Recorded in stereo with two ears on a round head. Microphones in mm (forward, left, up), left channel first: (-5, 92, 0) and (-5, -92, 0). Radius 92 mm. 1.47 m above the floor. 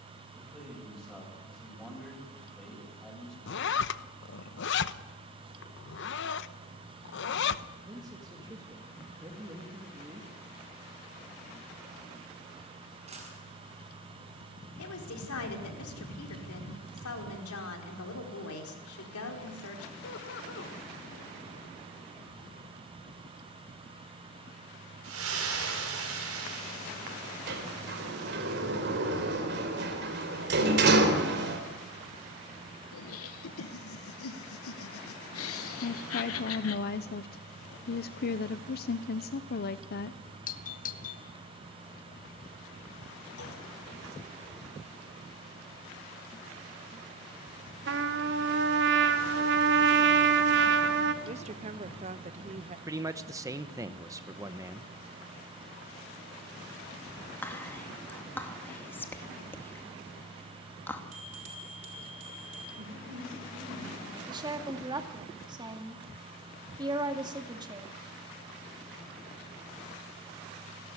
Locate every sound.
0.3 s a man speaking: centre (ahead or behind), 9 m
3.5 s a zipper: 60° left (ahead or behind), 0.9 m
7.8 s a man speaking: 20° right (ahead or behind), 2.5 m
13.1 s a dropped coin: 35° right (ahead or behind), 7.5 m
14.8 s a woman speaking: 85° left, 4.5 m
20.0 s laughter: 60° left (ahead or behind), 2 m
25.0 s a splash: 75° right (ahead or behind), 6 m
27.5 s a sliding door: 55° right (ahead or behind), 3 m
32.9 s laughter: 80° left, 1.1 m
35.8 s a woman speaking: 50° left (ahead or behind), 0.7 m
40.5 s a doorbell: 40° left (ahead or behind), 1.2 m
43.4 s a clunk: 75° left (ahead or behind), 5 m
47.9 s a trumpet: 60° right (ahead or behind), 1.6 m
51.2 s a woman speaking: 30° right (ahead or behind), 0.7 m
52.9 s a man speaking: 15° right (ahead or behind), 1.0 m
57.4 s whispering: 10° left (ahead or behind), 2.5 m
61.1 s a bell: 90° right, 7 m
62.8 s a woman speaking: 70° right (ahead or behind), 9 m
64.3 s a woman speaking: 20° right (ahead or behind), 2 m